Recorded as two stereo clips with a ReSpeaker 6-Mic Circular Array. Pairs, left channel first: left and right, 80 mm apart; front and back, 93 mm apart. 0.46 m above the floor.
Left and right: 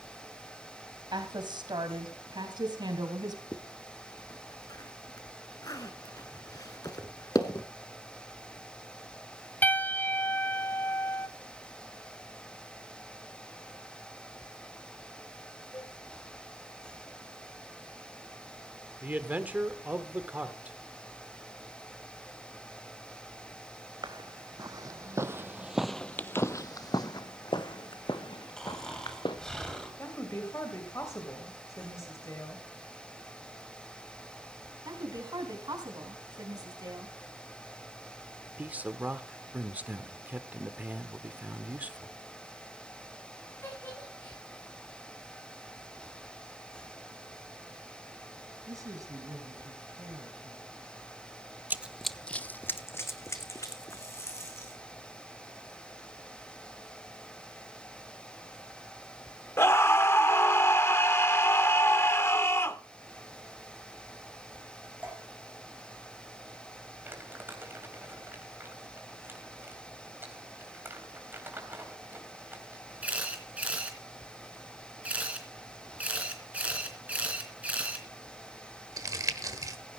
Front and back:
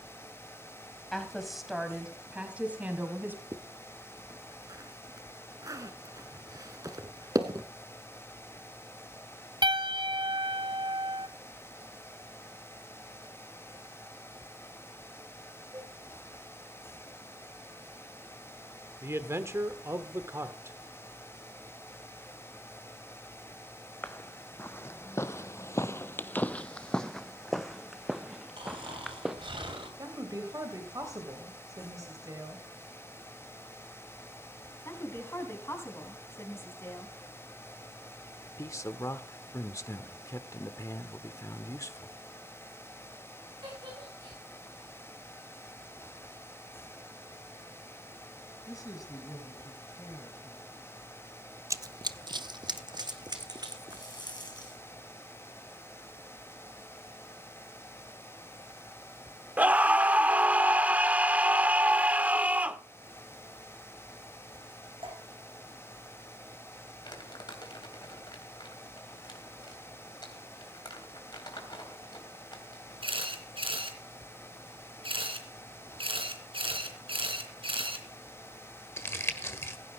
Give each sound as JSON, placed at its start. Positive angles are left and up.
{"t": 1.1, "sound": "a woman speaking", "azimuth_deg": -85, "distance_m": 2.5}
{"t": 3.5, "sound": "a zipper", "azimuth_deg": 130, "distance_m": 1.5}
{"t": 9.6, "sound": "a piano", "azimuth_deg": 155, "distance_m": 1.6}
{"t": 15.7, "sound": "a cowbell", "azimuth_deg": 130, "distance_m": 7.0}
{"t": 19.0, "sound": "a man speaking", "azimuth_deg": -145, "distance_m": 1.2}
{"t": 24.0, "sound": "footsteps", "azimuth_deg": -65, "distance_m": 1.2}
{"t": 28.6, "sound": "snoring", "azimuth_deg": 170, "distance_m": 3.0}
{"t": 30.0, "sound": "a woman speaking", "azimuth_deg": 140, "distance_m": 2.5}
{"t": 34.9, "sound": "a woman speaking", "azimuth_deg": -60, "distance_m": 3.5}
{"t": 38.6, "sound": "a man speaking", "azimuth_deg": -35, "distance_m": 1.0}
{"t": 43.6, "sound": "a giggle", "azimuth_deg": 145, "distance_m": 8.5}
{"t": 48.7, "sound": "a man speaking", "azimuth_deg": -45, "distance_m": 3.5}
{"t": 51.7, "sound": "running footsteps", "azimuth_deg": -145, "distance_m": 0.5}
{"t": 53.9, "sound": "a rattle", "azimuth_deg": 35, "distance_m": 3.5}
{"t": 59.6, "sound": "a scream", "azimuth_deg": 120, "distance_m": 0.9}
{"t": 65.0, "sound": "dripping", "azimuth_deg": -160, "distance_m": 7.0}
{"t": 67.0, "sound": "crumpling", "azimuth_deg": -30, "distance_m": 3.0}
{"t": 73.0, "sound": "a camera shutter", "azimuth_deg": -160, "distance_m": 3.0}
{"t": 79.0, "sound": "crumpling", "azimuth_deg": -60, "distance_m": 1.4}